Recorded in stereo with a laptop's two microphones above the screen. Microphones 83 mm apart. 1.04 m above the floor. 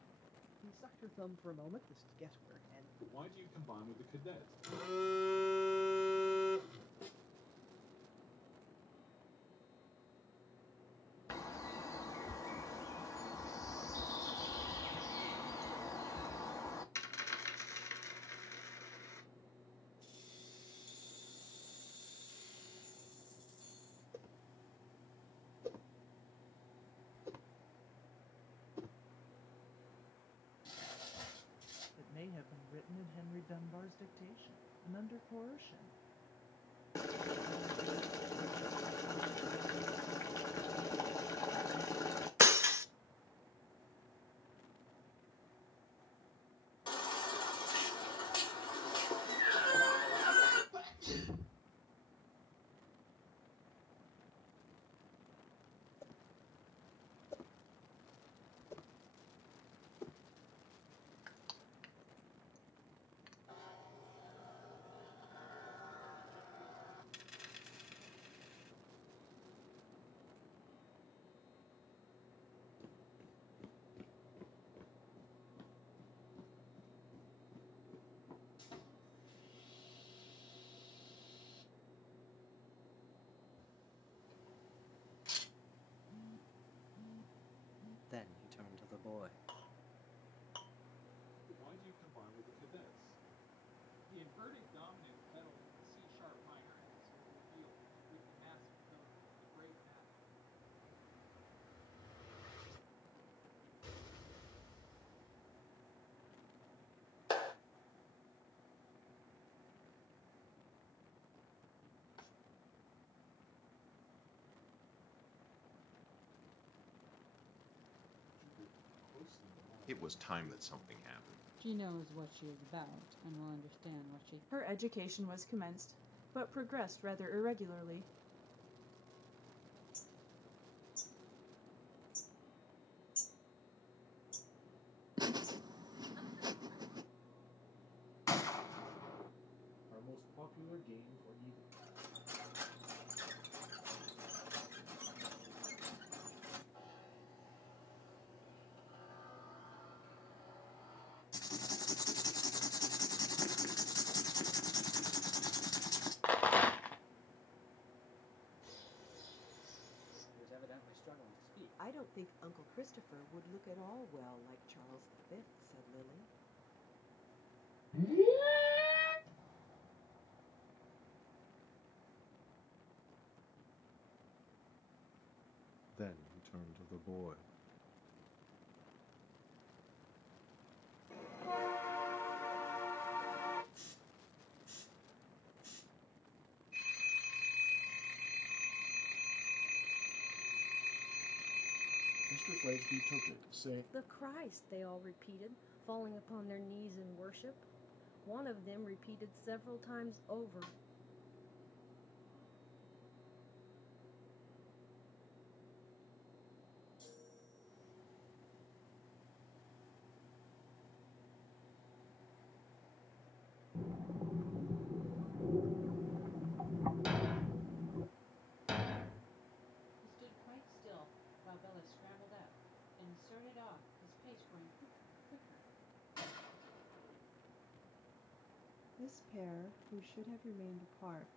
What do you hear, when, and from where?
0.6 s a man speaking: 15° left (ahead or behind), 1.1 m; by 2.9 s 20° right (ahead or behind), 0.7 m
3.0 s a man speaking: 60° left (ahead or behind), 2.5 m
4.6 s a phone buzzing: 5° right (ahead or behind), 2.5 m
7.0 s a snare drum: 25° left (ahead or behind), 1.0 m
11.3 s a bird: 40° left (ahead or behind), 0.8 m
16.9 s a dropped coin: 35° left (ahead or behind), 1.1 m
20.0 s keys jangling: 65° left (ahead or behind), 3 m
24.1 s a whoosh: 30° right (ahead or behind), 1.1 m
30.6 s crumpling: 70° left (ahead or behind), 3.5 m
32.0 s a woman speaking: 30° left (ahead or behind), 0.6 m
37.0 s boiling: 40° left (ahead or behind), 1.0 m
42.4 s breaking glass: 30° right (ahead or behind), 0.7 m
46.9 s a baby crying: 75° left (ahead or behind), 2.5 m
50.7 s a sneeze: 60° right (ahead or behind), 1.6 m
56.0 s a whoosh: 30° left (ahead or behind), 0.5 m
61.3 s crushing: 10° right (ahead or behind), 1.3 m
63.5 s a zipper: 55° left (ahead or behind), 5 m
67.1 s a dropped coin: 5° right (ahead or behind), 1.8 m
72.8 s footsteps: 25° right (ahead or behind), 1.1 m; by 78.4 s 45° left (ahead or behind), 3.5 m
78.6 s sawing: 75° left (ahead or behind), 1.6 m
83.6 s a camera shutter: 60° left (ahead or behind), 5 m
86.1 s a phone buzzing: 70° left (ahead or behind), 2 m
88.1 s a man speaking: centre (ahead or behind), 0.5 m
89.5 s a clink: 75° left (ahead or behind), 2.0 m
91.5 s a man speaking: 55° left (ahead or behind), 4.5 m
94.1 s a woman speaking: 70° right (ahead or behind), 1.8 m
100.6 s an explosion: 60° left (ahead or behind), 5.5 m
107.3 s a clap: 80° left, 3.5 m
112.2 s a drawer: 70° left (ahead or behind), 2 m
118.4 s a man speaking: 50° left (ahead or behind), 4.5 m
119.9 s a man speaking: 5° right (ahead or behind), 1.1 m
121.6 s a woman speaking: 70° right (ahead or behind), 0.5 m
124.5 s a woman speaking: 35° right (ahead or behind), 1.0 m
129.9 s hammering: 75° left (ahead or behind), 3 m
135.2 s laughter: 55° right (ahead or behind), 0.6 m
138.3 s a gunshot: 40° left (ahead or behind), 1.3 m
139.9 s a man speaking: 70° left (ahead or behind), 2.0 m
141.7 s cutlery clinking: 30° right (ahead or behind), 0.9 m
146.7 s a zipper: 65° left (ahead or behind), 5.5 m
151.3 s writing: 50° left (ahead or behind), 1.3 m
156.2 s a rattle: 20° left (ahead or behind), 0.9 m
158.6 s a bird: 35° left (ahead or behind), 1.4 m
160.3 s a man speaking: 55° left (ahead or behind), 1.7 m
161.8 s a woman speaking: 35° left (ahead or behind), 0.9 m
167.9 s a scream: 55° left (ahead or behind), 4.5 m
169.2 s an explosion: 45° left (ahead or behind), 6 m
175.9 s a man speaking: 20° left (ahead or behind), 0.7 m
181.1 s a bell: 30° left (ahead or behind), 0.9 m
183.7 s a hiss: 35° left (ahead or behind), 2.5 m
186.7 s a phone ringing: 5° right (ahead or behind), 2.5 m
192.3 s a man speaking: 70° right (ahead or behind), 0.9 m
193.9 s a woman speaking: 25° left (ahead or behind), 0.6 m
200.6 s a snare drum: 55° left (ahead or behind), 2 m
207.0 s a chime: 75° left (ahead or behind), 5 m
213.8 s breathing: 45° right (ahead or behind), 1.1 m
217.1 s a thud: 10° right (ahead or behind), 0.9 m
220.0 s a woman speaking: 80° left, 3 m
226.2 s a gunshot: 65° left (ahead or behind), 5.5 m
229.0 s a woman speaking: centre (ahead or behind), 0.6 m